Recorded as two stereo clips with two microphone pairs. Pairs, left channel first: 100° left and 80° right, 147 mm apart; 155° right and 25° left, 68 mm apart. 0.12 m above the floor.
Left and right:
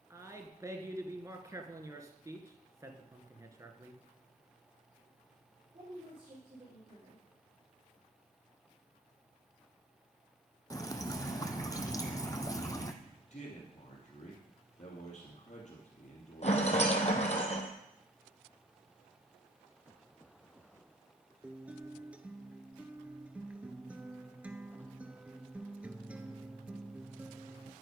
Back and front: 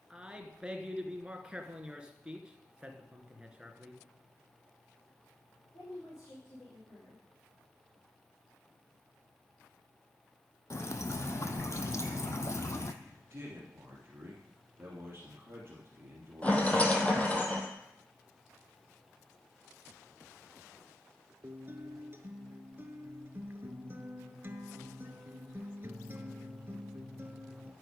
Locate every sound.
0.1 s a man speaking: 35° right, 1.6 m
5.7 s a woman speaking: 130° right, 5 m
10.7 s dripping: 165° left, 0.9 m
13.0 s a man speaking: 75° left, 3 m
16.4 s a rattle: 140° left, 1.7 m
21.4 s a guitar: 5° right, 1.0 m